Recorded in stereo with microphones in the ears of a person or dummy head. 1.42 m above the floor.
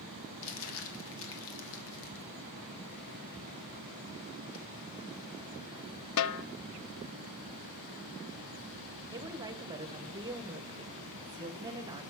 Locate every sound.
0.4 s crumpling: 75° left (ahead or behind), 1.7 m
6.2 s a snare drum: 75° left (ahead or behind), 0.6 m
9.1 s a woman speaking: 25° right (ahead or behind), 0.8 m